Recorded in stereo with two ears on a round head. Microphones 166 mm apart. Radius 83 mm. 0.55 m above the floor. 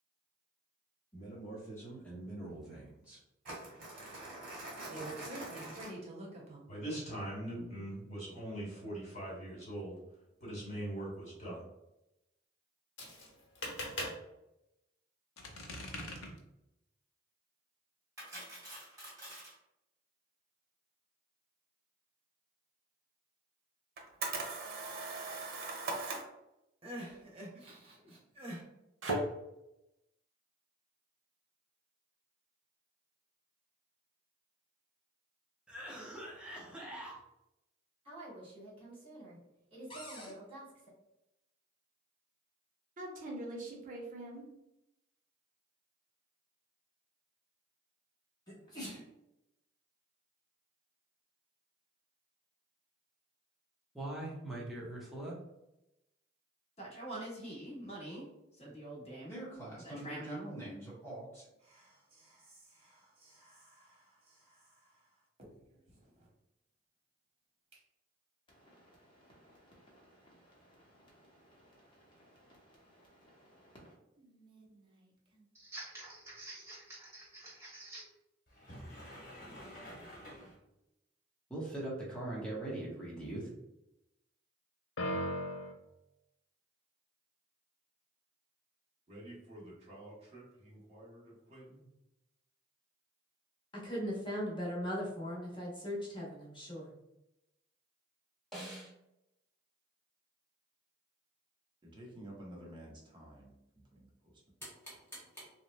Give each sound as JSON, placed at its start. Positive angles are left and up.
{"t": 1.1, "sound": "a man speaking", "side_deg": 25, "distance_m": 1.0}
{"t": 3.5, "sound": "crumpling", "side_deg": -45, "distance_m": 1.8}
{"t": 4.9, "sound": "a woman speaking", "side_deg": -35, "distance_m": 0.9}
{"t": 6.7, "sound": "a man speaking", "side_deg": 35, "distance_m": 1.5}
{"t": 13.0, "sound": "tapping", "side_deg": 70, "distance_m": 1.0}
{"t": 15.4, "sound": "a squeak", "side_deg": 80, "distance_m": 0.6}
{"t": 18.2, "sound": "cutlery clinking", "side_deg": -15, "distance_m": 1.7}
{"t": 24.0, "sound": "a camera shutter", "side_deg": -55, "distance_m": 0.7}
{"t": 26.8, "sound": "crying", "side_deg": -30, "distance_m": 0.8}
{"t": 29.0, "sound": "a thud", "side_deg": -75, "distance_m": 1.2}
{"t": 35.7, "sound": "a cough", "side_deg": -5, "distance_m": 0.6}
{"t": 38.0, "sound": "a woman speaking", "side_deg": -30, "distance_m": 1.8}
{"t": 39.9, "sound": "a cupboard door", "side_deg": 30, "distance_m": 0.9}
{"t": 43.0, "sound": "a woman speaking", "side_deg": -45, "distance_m": 0.8}
{"t": 48.5, "sound": "a sneeze", "side_deg": 20, "distance_m": 1.2}
{"t": 54.0, "sound": "a man speaking", "side_deg": 0, "distance_m": 0.8}
{"t": 56.8, "sound": "a man speaking", "side_deg": 35, "distance_m": 1.3}
{"t": 59.3, "sound": "a man speaking", "side_deg": 15, "distance_m": 1.5}
{"t": 61.6, "sound": "whispering", "side_deg": -30, "distance_m": 1.0}
{"t": 65.4, "sound": "a finger snap", "side_deg": -35, "distance_m": 1.0}
{"t": 68.5, "sound": "a pop", "side_deg": 25, "distance_m": 0.8}
{"t": 74.2, "sound": "whispering", "side_deg": -25, "distance_m": 0.7}
{"t": 75.5, "sound": "scissors", "side_deg": -15, "distance_m": 1.0}
{"t": 78.5, "sound": "a sliding door", "side_deg": 45, "distance_m": 1.5}
{"t": 81.5, "sound": "a man speaking", "side_deg": 5, "distance_m": 0.9}
{"t": 85.0, "sound": "a piano", "side_deg": 70, "distance_m": 0.5}
{"t": 89.1, "sound": "a man speaking", "side_deg": -35, "distance_m": 1.2}
{"t": 93.7, "sound": "a woman speaking", "side_deg": 25, "distance_m": 1.1}
{"t": 98.5, "sound": "a snare drum", "side_deg": 0, "distance_m": 0.9}
{"t": 101.8, "sound": "a man speaking", "side_deg": -25, "distance_m": 0.8}
{"t": 104.6, "sound": "ticking", "side_deg": 10, "distance_m": 1.4}